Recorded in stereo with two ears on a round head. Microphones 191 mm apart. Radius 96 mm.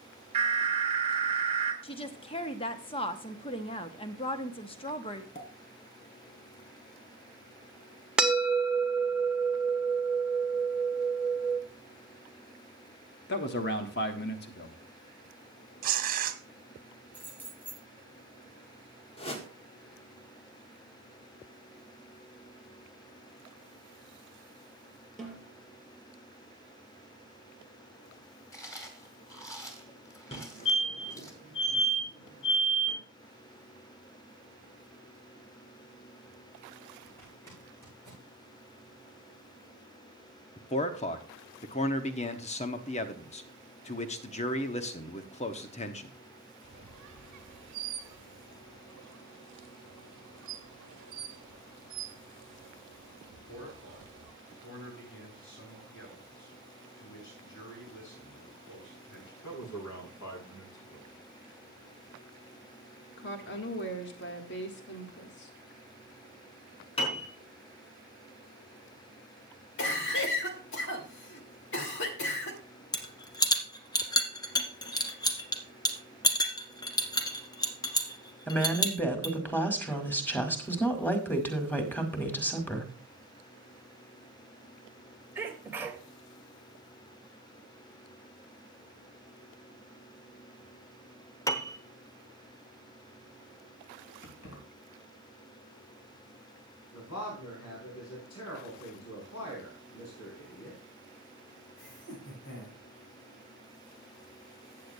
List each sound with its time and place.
0.3 s an alarm: 30° right (ahead or behind), 3 m
1.8 s a woman speaking: 25° left (ahead or behind), 1.0 m
5.3 s a pop: 40° left (ahead or behind), 2.0 m
8.2 s a bell: 5° right (ahead or behind), 2.0 m
13.3 s a man speaking: 55° left (ahead or behind), 1.5 m
15.8 s tearing paper: 40° right (ahead or behind), 1.0 m
17.1 s keys jangling: 10° left (ahead or behind), 7 m
19.2 s a whoosh: 30° left (ahead or behind), 1.7 m
25.2 s a snare drum: centre (ahead or behind), 4.5 m
28.5 s chewing: 15° left (ahead or behind), 2.5 m
30.3 s a fire alarm: 30° left (ahead or behind), 4 m
37.0 s a zipper: 10° left (ahead or behind), 9.5 m
40.6 s a man speaking: 35° left (ahead or behind), 0.9 m
46.6 s a squeak: 65° right (ahead or behind), 1.3 m
53.3 s a man speaking: 65° left (ahead or behind), 7 m
59.4 s a man speaking: 85° left, 8.5 m
63.2 s a woman speaking: 55° left (ahead or behind), 1.8 m
67.0 s a piano: 30° left (ahead or behind), 4 m
69.8 s a cough: 60° left (ahead or behind), 3 m
72.9 s a rattle: 20° left (ahead or behind), 1.5 m
78.5 s a woman speaking: 10° left (ahead or behind), 2.0 m
85.3 s a sneeze: 10° right (ahead or behind), 2.5 m
91.5 s a piano: 15° left (ahead or behind), 0.9 m
94.2 s keys jangling: 60° left (ahead or behind), 4.5 m
96.9 s a man speaking: 80° left, 4.5 m
101.8 s laughter: 65° left (ahead or behind), 6 m